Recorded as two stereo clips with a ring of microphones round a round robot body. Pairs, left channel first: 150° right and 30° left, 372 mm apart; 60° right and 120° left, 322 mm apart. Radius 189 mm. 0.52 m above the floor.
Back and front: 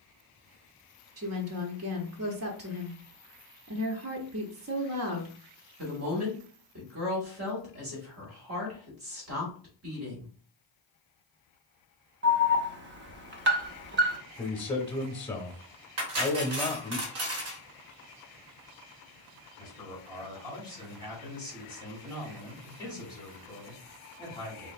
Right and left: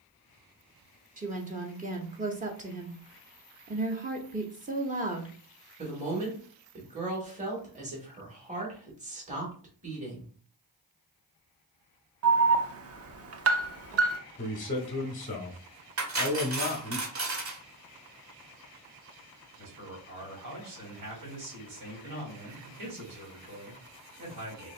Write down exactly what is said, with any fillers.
She went on again, close up to him, and her heart beat so loud. For the moment, the girl felt as if her heart had stopped beating. And he said to himself, I will not re- Mister R. Hodgson happened to see the same phenomenon in his observatory at Highgate.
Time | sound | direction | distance
1.2 | a woman speaking | 65° left | 0.9 m
5.8 | a woman speaking | 60° left | 1.8 m
12.2 | an alarm | 85° left | 0.7 m
14.4 | a man speaking | 85° right | 0.8 m
16.0 | cutlery clinking | 75° left | 1.4 m
19.6 | a man speaking | 105° left | 2.5 m